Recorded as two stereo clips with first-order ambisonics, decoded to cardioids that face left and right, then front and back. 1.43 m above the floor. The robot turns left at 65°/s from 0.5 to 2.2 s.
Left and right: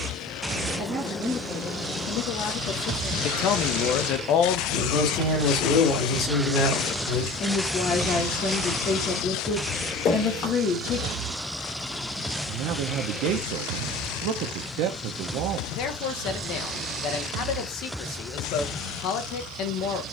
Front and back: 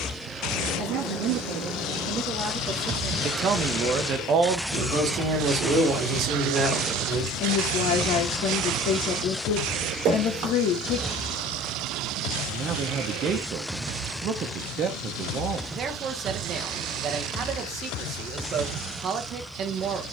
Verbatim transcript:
But tell me, Lord, that all those cameras are real ones, he seems to know. And this wise I explained his face uplifted. And the three, kick. Now they have the gates open. Look at the depth of the wall. Therefore set it down, that a habit of secrecy is both politic and moral.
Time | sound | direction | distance
0.8 | a woman speaking | 150° right | 3 m
3.2 | a man speaking | 125° left | 0.9 m
4.7 | a man speaking | 130° left | 2.5 m
7.4 | a woman speaking | 35° left | 1.9 m
10.1 | dripping | 135° left | 2 m
12.5 | a man speaking | 120° right | 1.0 m
15.7 | a man speaking | 120° left | 1.4 m